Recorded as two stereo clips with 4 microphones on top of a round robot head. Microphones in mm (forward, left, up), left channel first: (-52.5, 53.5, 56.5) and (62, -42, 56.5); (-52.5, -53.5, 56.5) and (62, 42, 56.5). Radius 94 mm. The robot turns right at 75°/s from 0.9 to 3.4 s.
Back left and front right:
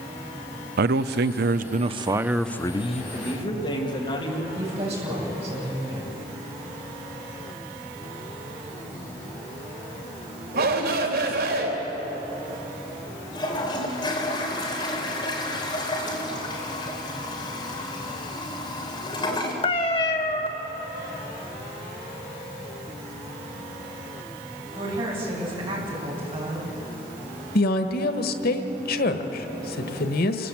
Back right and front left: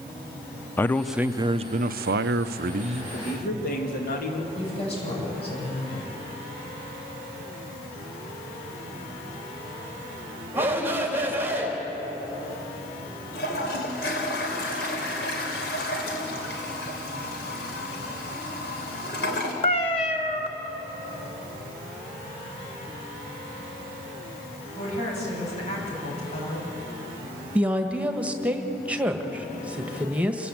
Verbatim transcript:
I don't think there has been a fire for thee. Deeper things that not even if guys promised. The idea of a state church, said Phineas,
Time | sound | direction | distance
0.8 | a man speaking | 65° right | 0.7 m
3.1 | a man speaking | straight behind | 2.5 m
4.5 | a woman speaking | 90° right | 10 m
10.5 | a shout | 35° right | 3.5 m
13.3 | a toilet flushing | 160° right | 3 m
19.6 | a cat meowing | straight behind | 1.0 m
24.7 | a woman speaking | 95° right | 7.5 m
27.6 | a woman speaking | 120° left | 1.4 m